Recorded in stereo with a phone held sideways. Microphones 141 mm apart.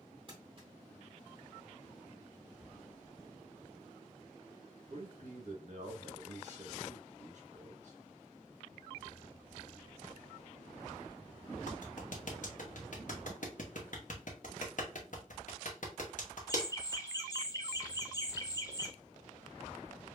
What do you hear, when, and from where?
0.3 s crumpling: 40° right (ahead or behind), 2.5 m
4.9 s a man speaking: 55° right (ahead or behind), 1.4 m
11.7 s a clap: 65° left (ahead or behind), 1.0 m
16.5 s laughter: 25° left (ahead or behind), 1.0 m